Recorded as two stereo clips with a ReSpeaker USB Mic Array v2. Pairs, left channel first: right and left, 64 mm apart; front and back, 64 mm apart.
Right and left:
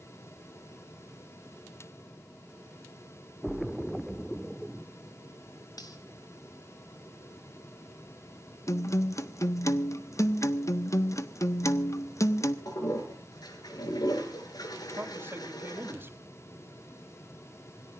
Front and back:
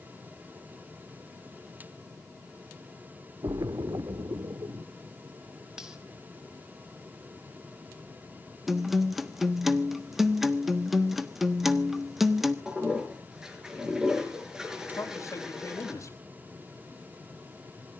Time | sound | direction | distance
3.4 | a splash | straight behind | 0.6 m
5.8 | cutlery clinking | 100° right | 3 m
8.7 | a guitar | 90° right | 1.2 m
12.7 | a toilet flushing | 100° right | 4 m
14.9 | a man speaking | 30° left | 3 m